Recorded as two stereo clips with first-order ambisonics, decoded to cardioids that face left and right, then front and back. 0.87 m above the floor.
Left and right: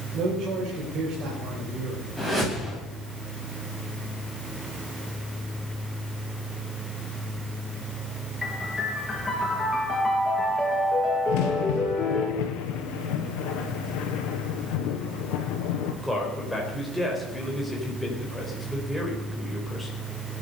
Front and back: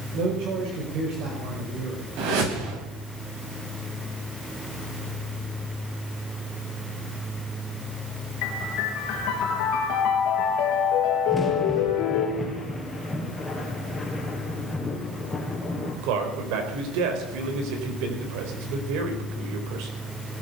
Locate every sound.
0.1 s a man speaking: 140° right, 4 m
2.2 s a whoosh: 170° right, 7 m
8.4 s a piano: 10° left, 3.5 m
11.3 s a crack: 80° left, 2.5 m
16.0 s a man speaking: straight behind, 4.5 m